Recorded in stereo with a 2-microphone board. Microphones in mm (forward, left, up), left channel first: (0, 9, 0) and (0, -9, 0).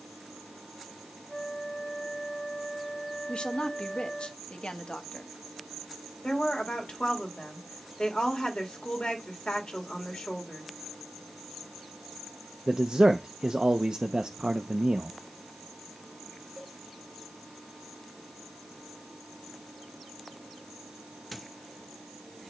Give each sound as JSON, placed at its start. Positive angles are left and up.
{"t": 1.3, "sound": "a flute", "side_deg": 75, "distance_m": 3.0}
{"t": 3.3, "sound": "a woman speaking", "side_deg": 75, "distance_m": 1.4}
{"t": 6.2, "sound": "a woman speaking", "side_deg": 70, "distance_m": 2.5}
{"t": 12.7, "sound": "a man speaking", "side_deg": -50, "distance_m": 0.7}
{"t": 16.6, "sound": "a cowbell", "side_deg": -60, "distance_m": 2.5}
{"t": 21.3, "sound": "a squeak", "side_deg": 0, "distance_m": 0.7}